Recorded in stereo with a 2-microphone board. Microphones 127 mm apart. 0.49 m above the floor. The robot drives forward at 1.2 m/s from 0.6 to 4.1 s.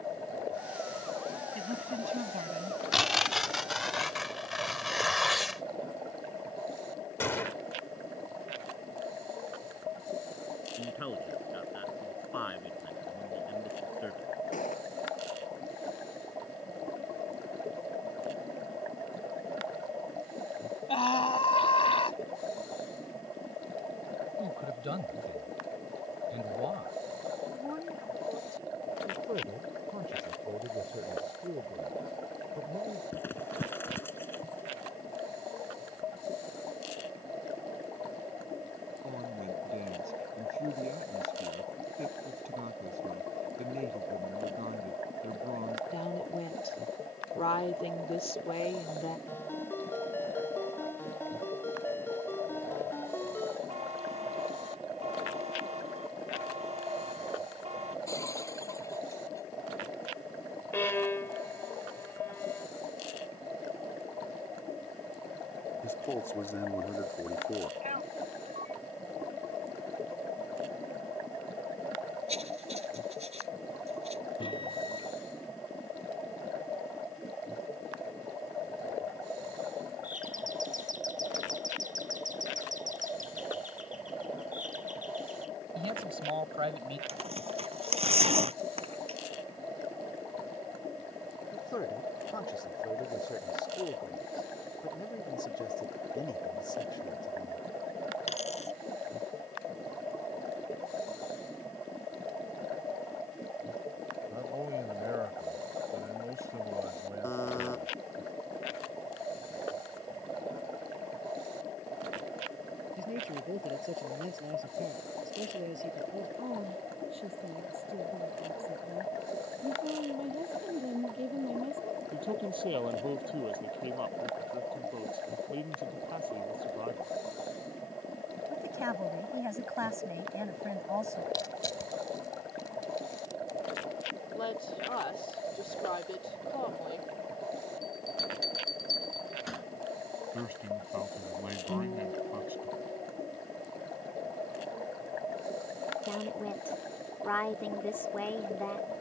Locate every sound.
1.6 s a woman speaking: 70° right (ahead or behind); by 2.8 s 75° right (ahead or behind)
2.9 s tearing paper: centre (ahead or behind)
7.2 s a gunshot: 20° left (ahead or behind)
10.8 s a man speaking: 15° left (ahead or behind)
14.5 s a gunshot: 90° left
20.9 s a scream: 45° left (ahead or behind)
24.4 s a man speaking: 45° right (ahead or behind)
27.5 s a woman speaking: 25° right (ahead or behind)
29.1 s a man speaking: 55° right (ahead or behind)
33.1 s crumpling: 15° left (ahead or behind)
39.0 s a woman speaking: 70° right (ahead or behind)
45.9 s a woman speaking: 50° left (ahead or behind)
49.3 s a ringtone: 15° left (ahead or behind)
53.7 s a buzzer: 55° right (ahead or behind)
58.1 s breaking glass: 25° left (ahead or behind)
60.7 s a violin: 20° left (ahead or behind)
65.8 s a man speaking: 20° left (ahead or behind)
67.8 s a man speaking: 70° right (ahead or behind)
72.3 s writing: 55° right (ahead or behind)
74.4 s a microwave: 40° left (ahead or behind)
80.0 s a doorbell: 85° right
85.8 s a man speaking: 50° right (ahead or behind)
87.1 s tearing paper: 50° right (ahead or behind)
91.5 s a man speaking: 35° left (ahead or behind)
98.3 s a dropped coin: 65° left (ahead or behind)
104.3 s a man speaking: 25° right (ahead or behind)
107.2 s a buzzer: 20° left (ahead or behind)
113.0 s a man speaking: 75° right (ahead or behind)
116.4 s a woman speaking: 50° right (ahead or behind)
122.1 s a man speaking: 40° right (ahead or behind)
128.5 s a woman speaking: 25° right (ahead or behind)
131.3 s crushing: 30° left (ahead or behind)
134.3 s a woman speaking: 40° left (ahead or behind)
137.8 s a bell: centre (ahead or behind)
140.3 s a man speaking: 15° right (ahead or behind)
141.7 s a guitar: 80° left
146.1 s a woman speaking: 15° left (ahead or behind)